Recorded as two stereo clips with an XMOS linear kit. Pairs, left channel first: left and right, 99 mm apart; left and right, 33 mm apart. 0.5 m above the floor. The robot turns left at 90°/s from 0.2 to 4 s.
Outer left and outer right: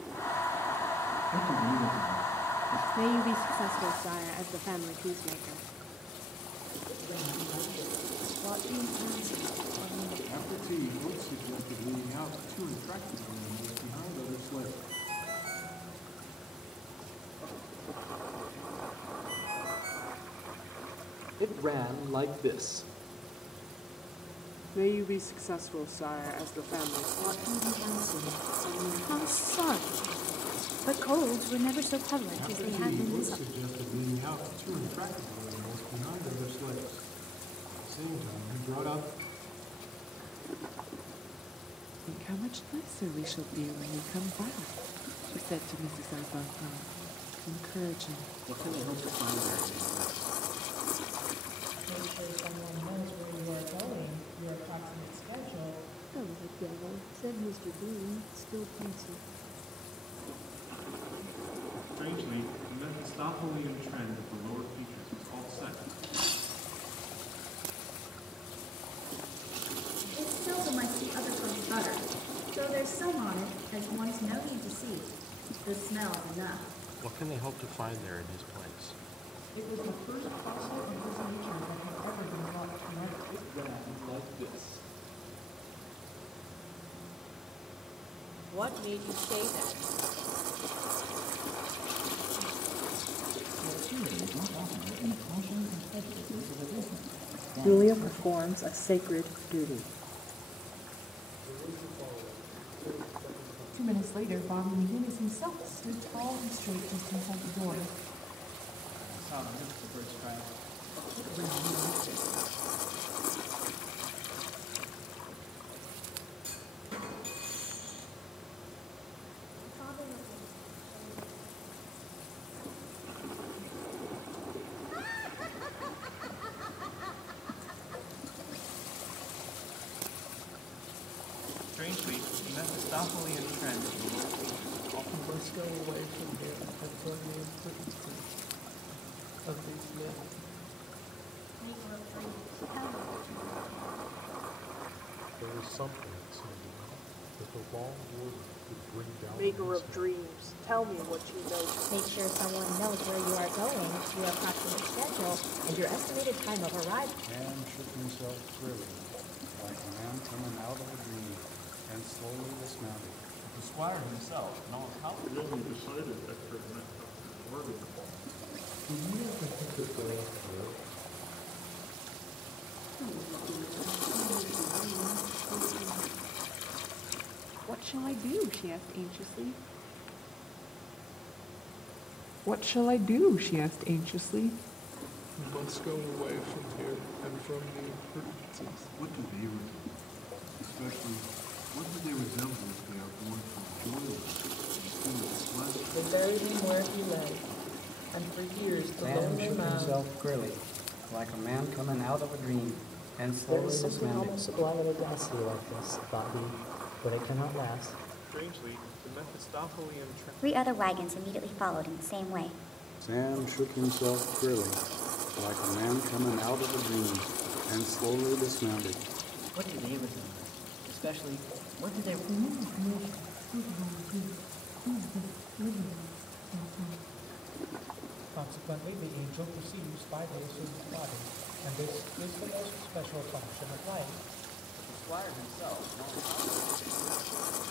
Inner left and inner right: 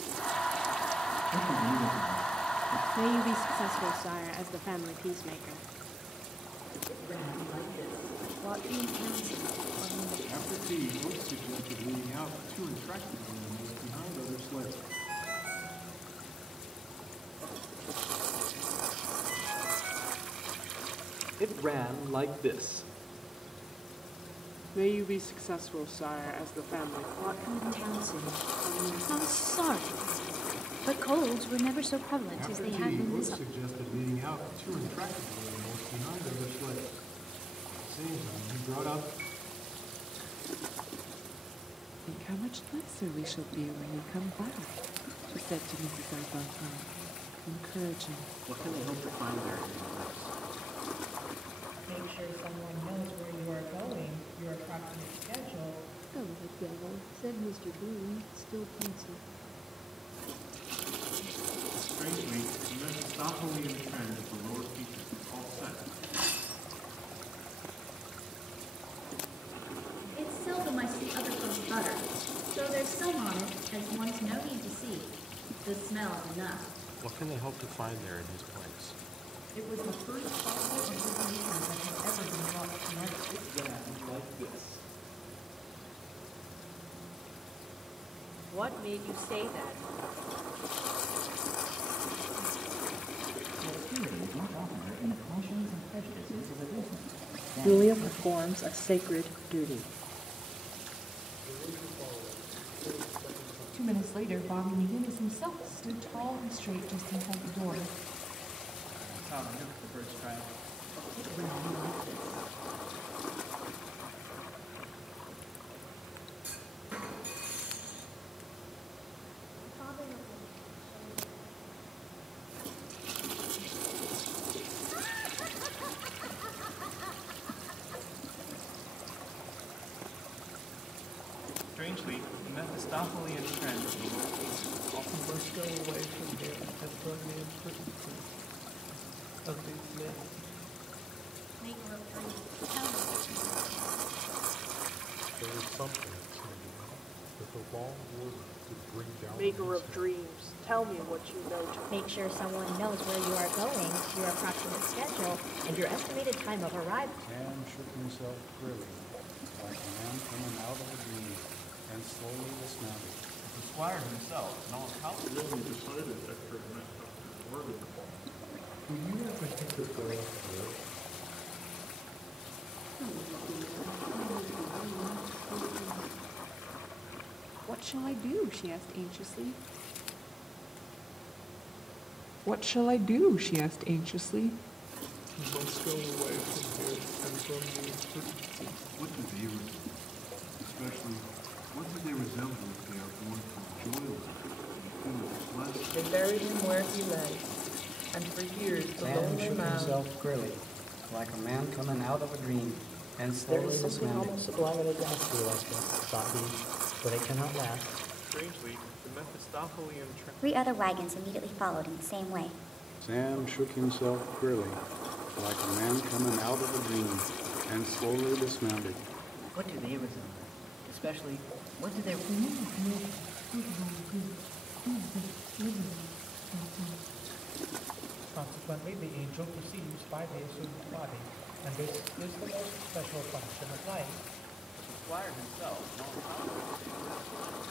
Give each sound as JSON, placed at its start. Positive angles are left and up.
{"t": 1.3, "sound": "a man speaking", "azimuth_deg": 170, "distance_m": 5.5}
{"t": 3.0, "sound": "a woman speaking", "side_deg": 0, "distance_m": 0.7}
{"t": 6.9, "sound": "a man speaking", "side_deg": 45, "distance_m": 7.0}
{"t": 8.4, "sound": "a woman speaking", "side_deg": -70, "distance_m": 2.5}
{"t": 10.3, "sound": "a man speaking", "side_deg": 35, "distance_m": 3.5}
{"t": 14.9, "sound": "a ringtone", "side_deg": -85, "distance_m": 4.0}
{"t": 21.4, "sound": "a man speaking", "side_deg": -50, "distance_m": 1.6}
{"t": 24.8, "sound": "a woman speaking", "side_deg": 30, "distance_m": 0.7}
{"t": 27.2, "sound": "a woman speaking", "side_deg": -80, "distance_m": 3.5}
{"t": 29.1, "sound": "a woman speaking", "side_deg": 20, "distance_m": 1.1}
{"t": 32.4, "sound": "a man speaking", "side_deg": -75, "distance_m": 5.0}
{"t": 39.2, "sound": "a piano", "side_deg": -80, "distance_m": 6.0}
{"t": 42.1, "sound": "a woman speaking", "side_deg": 0, "distance_m": 0.9}
{"t": 48.5, "sound": "a man speaking", "side_deg": -80, "distance_m": 4.5}
{"t": 51.9, "sound": "a woman speaking", "side_deg": -75, "distance_m": 9.5}
{"t": 56.1, "sound": "a woman speaking", "side_deg": -35, "distance_m": 0.8}
{"t": 62.0, "sound": "a man speaking", "side_deg": -70, "distance_m": 4.5}
{"t": 66.0, "sound": "a dropped coin", "side_deg": -70, "distance_m": 1.4}
{"t": 70.2, "sound": "a woman speaking", "side_deg": -30, "distance_m": 7.5}
{"t": 77.0, "sound": "a man speaking", "side_deg": -10, "distance_m": 1.0}
{"t": 79.5, "sound": "a woman speaking", "side_deg": 60, "distance_m": 3.0}
{"t": 83.3, "sound": "a man speaking", "side_deg": -75, "distance_m": 10.0}
{"t": 88.5, "sound": "a woman speaking", "side_deg": -55, "distance_m": 2.0}
{"t": 93.6, "sound": "a man speaking", "side_deg": -65, "distance_m": 3.0}
{"t": 97.6, "sound": "a woman speaking", "side_deg": 25, "distance_m": 0.9}
{"t": 101.4, "sound": "a man speaking", "side_deg": -75, "distance_m": 7.0}
{"t": 103.7, "sound": "a woman speaking", "side_deg": -30, "distance_m": 4.0}
{"t": 109.0, "sound": "a man speaking", "side_deg": -60, "distance_m": 3.5}
{"t": 111.2, "sound": "a man speaking", "side_deg": -45, "distance_m": 5.5}
{"t": 116.4, "sound": "a clunk", "side_deg": -75, "distance_m": 5.5}
{"t": 119.7, "sound": "a woman speaking", "side_deg": 30, "distance_m": 3.0}
{"t": 124.9, "sound": "laughter", "side_deg": 5, "distance_m": 2.5}
{"t": 131.8, "sound": "a man speaking", "side_deg": 10, "distance_m": 3.5}
{"t": 135.1, "sound": "a woman speaking", "side_deg": -55, "distance_m": 2.5}
{"t": 141.6, "sound": "a woman speaking", "side_deg": 30, "distance_m": 4.0}
{"t": 145.4, "sound": "a man speaking", "side_deg": -60, "distance_m": 1.8}
{"t": 149.3, "sound": "a woman speaking", "side_deg": -35, "distance_m": 1.1}
{"t": 151.9, "sound": "a woman speaking", "side_deg": -45, "distance_m": 2.0}
{"t": 157.2, "sound": "a man speaking", "side_deg": -5, "distance_m": 1.2}
{"t": 163.4, "sound": "a man speaking", "side_deg": -65, "distance_m": 3.5}
{"t": 165.3, "sound": "a man speaking", "side_deg": 15, "distance_m": 6.5}
{"t": 168.9, "sound": "a man speaking", "side_deg": -60, "distance_m": 8.5}
{"t": 173.0, "sound": "a woman speaking", "side_deg": 35, "distance_m": 4.5}
{"t": 177.7, "sound": "a woman speaking", "side_deg": -10, "distance_m": 0.8}
{"t": 182.5, "sound": "a woman speaking", "side_deg": 20, "distance_m": 0.9}
{"t": 185.4, "sound": "a woman speaking", "side_deg": 0, "distance_m": 1.6}
{"t": 189.0, "sound": "a man speaking", "side_deg": 25, "distance_m": 5.0}
{"t": 195.9, "sound": "a woman speaking", "side_deg": 50, "distance_m": 2.0}
{"t": 199.0, "sound": "a man speaking", "side_deg": -15, "distance_m": 2.5}
{"t": 203.5, "sound": "a man speaking", "side_deg": 45, "distance_m": 1.7}
{"t": 208.3, "sound": "a man speaking", "side_deg": -50, "distance_m": 1.3}
{"t": 210.4, "sound": "a woman speaking", "side_deg": 5, "distance_m": 1.2}
{"t": 213.0, "sound": "a man speaking", "side_deg": 35, "distance_m": 1.3}
{"t": 219.6, "sound": "a man speaking", "side_deg": -65, "distance_m": 3.0}
{"t": 222.3, "sound": "a man speaking", "side_deg": -60, "distance_m": 3.5}
{"t": 228.3, "sound": "a man speaking", "side_deg": -60, "distance_m": 3.5}
{"t": 234.8, "sound": "a man speaking", "side_deg": 45, "distance_m": 1.7}